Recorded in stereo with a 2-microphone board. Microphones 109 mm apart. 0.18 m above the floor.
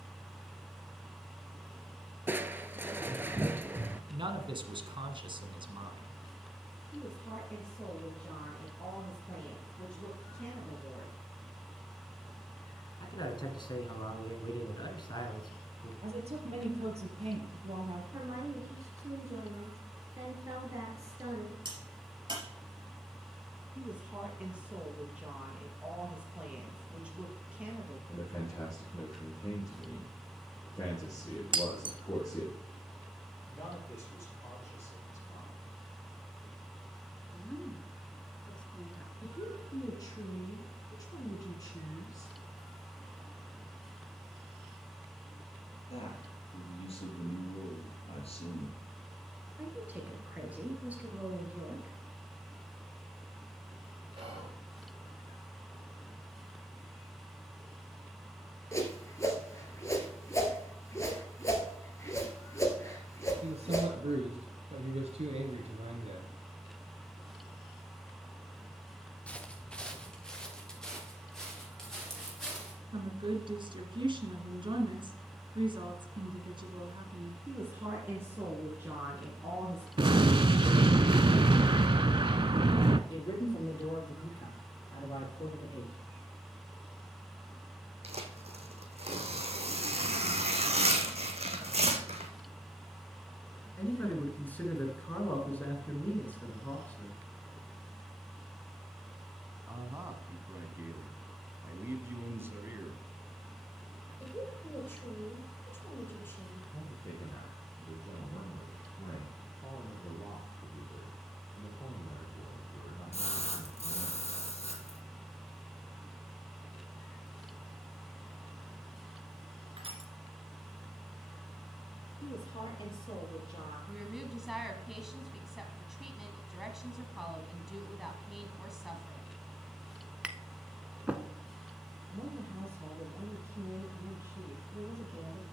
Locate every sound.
2.3 s crushing: 20° right (ahead or behind), 0.6 m
4.1 s a man speaking: 45° right (ahead or behind), 1.4 m
6.9 s a woman speaking: 10° left (ahead or behind), 3 m
13.0 s a man speaking: 40° left (ahead or behind), 1.9 m
16.0 s a woman speaking: 65° right (ahead or behind), 3.5 m
18.1 s a woman speaking: 30° right (ahead or behind), 3 m
21.6 s a crack: 40° right (ahead or behind), 4 m
23.8 s a woman speaking: 10° right (ahead or behind), 4 m
28.1 s a man speaking: 30° left (ahead or behind), 4.5 m
31.5 s breaking glass: 45° right (ahead or behind), 0.7 m
33.5 s a man speaking: 15° left (ahead or behind), 5.5 m
37.3 s a woman speaking: 10° left (ahead or behind), 1.8 m
39.2 s a woman speaking: 30° left (ahead or behind), 2.0 m
45.9 s a man speaking: 60° left (ahead or behind), 4 m
49.6 s a woman speaking: 15° right (ahead or behind), 2.5 m
54.1 s whispering: 50° right (ahead or behind), 4 m
58.7 s a whoosh: 25° left (ahead or behind), 2 m
63.4 s a man speaking: 65° right (ahead or behind), 2.5 m
69.3 s footsteps: 10° left (ahead or behind), 1.4 m; by 72.8 s 5° left (ahead or behind), 5 m
72.9 s a woman speaking: 45° right (ahead or behind), 1.8 m
77.5 s a woman speaking: 20° right (ahead or behind), 2.5 m
80.0 s an explosion: 45° right (ahead or behind), 0.5 m
83.1 s a man speaking: 35° left (ahead or behind), 4 m
88.0 s tearing paper: 65° right (ahead or behind), 1.7 m
93.8 s a man speaking: 15° left (ahead or behind), 2.5 m
99.7 s a man speaking: 20° right (ahead or behind), 1.3 m
104.2 s a woman speaking: 20° left (ahead or behind), 3.5 m
106.7 s a man speaking: 30° left (ahead or behind), 2.5 m
113.1 s a splash: 70° left (ahead or behind), 2.5 m
119.8 s crushing: 55° right (ahead or behind), 2 m
122.2 s a woman speaking: 40° left (ahead or behind), 4 m
123.9 s a woman speaking: 5° right (ahead or behind), 1.3 m
130.2 s tapping: 10° right (ahead or behind), 0.7 m
132.1 s a woman speaking: 20° right (ahead or behind), 4 m